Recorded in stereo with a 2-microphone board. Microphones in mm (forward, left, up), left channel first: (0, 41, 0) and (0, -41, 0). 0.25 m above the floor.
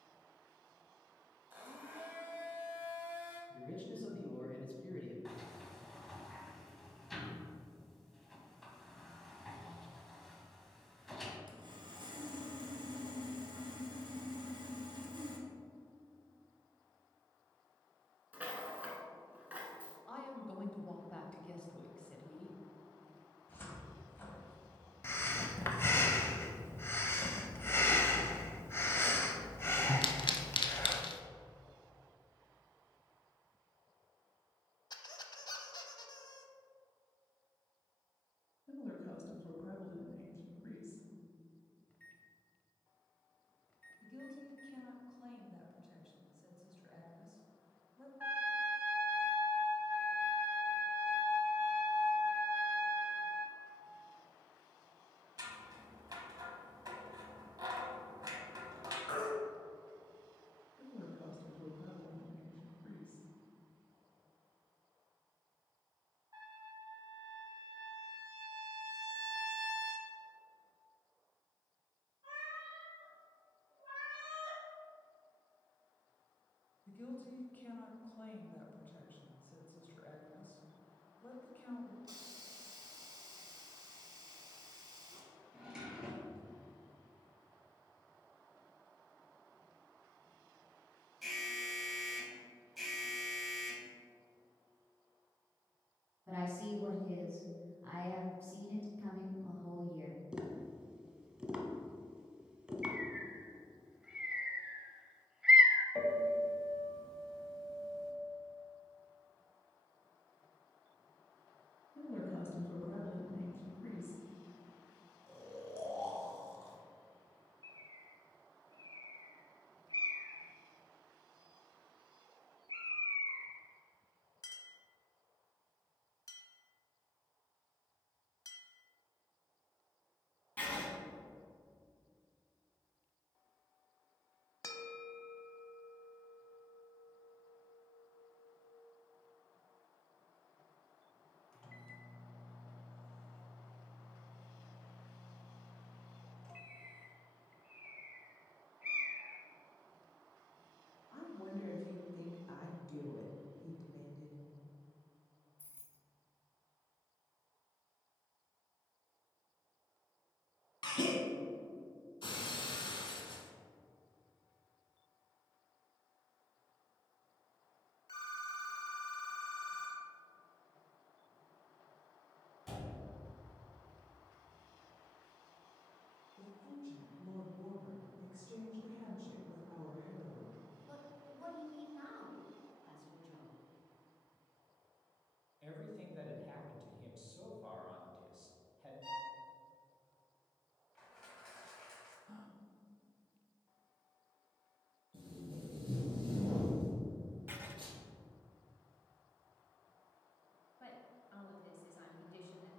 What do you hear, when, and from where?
1.5 s a blender: 25° right (ahead or behind), 1.3 m
3.5 s a man speaking: 20° left (ahead or behind), 1.6 m
5.2 s a sliding door: 5° left (ahead or behind), 1.0 m
11.5 s sawing: 65° right (ahead or behind), 1.0 m
18.3 s a rattle: 15° right (ahead or behind), 1.1 m
20.1 s a woman speaking: 15° left (ahead or behind), 1.0 m
23.5 s a cupboard door: 20° left (ahead or behind), 1.2 m
25.0 s breathing: 30° left (ahead or behind), 0.6 m
30.0 s a pop: 70° left (ahead or behind), 0.6 m
34.9 s a squeak: 50° left (ahead or behind), 0.6 m
38.7 s a woman speaking: 35° left (ahead or behind), 1.5 m
41.9 s a microwave: 15° left (ahead or behind), 0.7 m
44.0 s a woman speaking: 10° right (ahead or behind), 1.7 m
48.2 s a trumpet: 20° right (ahead or behind), 0.9 m
55.4 s scissors: 45° right (ahead or behind), 1.0 m
59.1 s a baby crying: 60° left (ahead or behind), 1.7 m
60.8 s a woman speaking: 15° left (ahead or behind), 1.2 m
66.3 s a trumpet: 45° right (ahead or behind), 2 m
72.2 s a cat meowing: 70° right (ahead or behind), 1.9 m
76.9 s a woman speaking: 20° left (ahead or behind), 1.0 m
82.0 s a hiss: 50° right (ahead or behind), 1.0 m
85.5 s a drawer: 10° right (ahead or behind), 1.9 m
91.2 s an alarm: centre (ahead or behind), 1.4 m
96.3 s a woman speaking: 25° right (ahead or behind), 1.8 m
100.3 s tapping: 10° right (ahead or behind), 0.8 m
102.8 s a bird: 10° right (ahead or behind), 0.6 m
106.0 s a piano: 10° left (ahead or behind), 1.0 m
112.0 s a woman speaking: 30° left (ahead or behind), 1.7 m
115.3 s snoring: 30° left (ahead or behind), 1.4 m
117.6 s a bird: 85° right, 0.9 m
124.4 s a clink: 45° left (ahead or behind), 0.8 m
130.6 s writing: 20° left (ahead or behind), 1.8 m
134.6 s a bell: 40° left (ahead or behind), 0.6 m
141.5 s a microwave: 10° left (ahead or behind), 1.0 m
146.6 s a bird: 20° right (ahead or behind), 0.9 m
151.1 s a woman speaking: 40° left (ahead or behind), 1.3 m
155.6 s keys jangling: 25° left (ahead or behind), 0.6 m
160.8 s a gasp: 60° left (ahead or behind), 1.2 m
162.2 s breaking glass: 70° left (ahead or behind), 0.7 m
168.1 s a phone ringing: 60° left (ahead or behind), 1.0 m
172.7 s a door slam: 5° left (ahead or behind), 1.8 m
176.4 s a woman speaking: 40° right (ahead or behind), 2 m
180.9 s a woman speaking: centre (ahead or behind), 1.7 m
185.6 s a man speaking: 5° right (ahead or behind), 1.7 m
189.0 s a violin: 80° right, 1.3 m
190.9 s crushing: 5° left (ahead or behind), 1.8 m
192.3 s a gasp: 60° right (ahead or behind), 2 m
195.1 s tape being pulled: 80° right, 1.8 m
197.5 s writing: 25° right (ahead or behind), 0.5 m
200.8 s a woman speaking: 30° left (ahead or behind), 1.1 m